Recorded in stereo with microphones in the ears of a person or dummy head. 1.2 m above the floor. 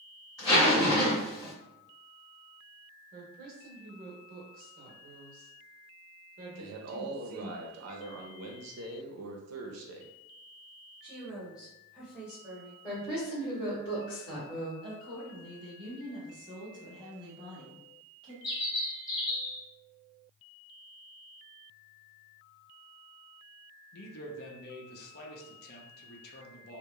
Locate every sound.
0.4 s a zipper: 15° left (ahead or behind), 1.4 m
3.1 s a woman speaking: 45° right (ahead or behind), 0.9 m
6.5 s a man speaking: 80° right, 0.5 m
11.0 s a woman speaking: 10° right (ahead or behind), 0.7 m
12.8 s a woman speaking: 20° left (ahead or behind), 1.4 m
14.8 s a woman speaking: 20° right (ahead or behind), 1.1 m
18.4 s a bird: centre (ahead or behind), 1.3 m
23.9 s a man speaking: 55° left (ahead or behind), 0.7 m